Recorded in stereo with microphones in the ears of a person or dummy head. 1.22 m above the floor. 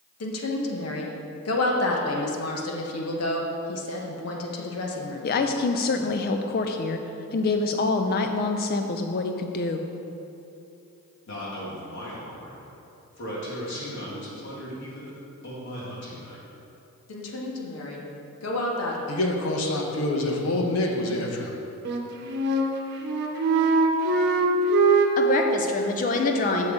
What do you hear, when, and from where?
0.2 s a woman speaking: 75° left (ahead or behind), 1.0 m
5.2 s a woman speaking: 45° left (ahead or behind), 0.5 m
11.3 s a man speaking: 60° left (ahead or behind), 2 m
17.1 s a woman speaking: 90° left, 1.5 m
19.1 s a man speaking: 70° left (ahead or behind), 1.0 m
21.9 s a flute: 55° right (ahead or behind), 0.8 m
25.2 s a woman speaking: 40° left (ahead or behind), 0.7 m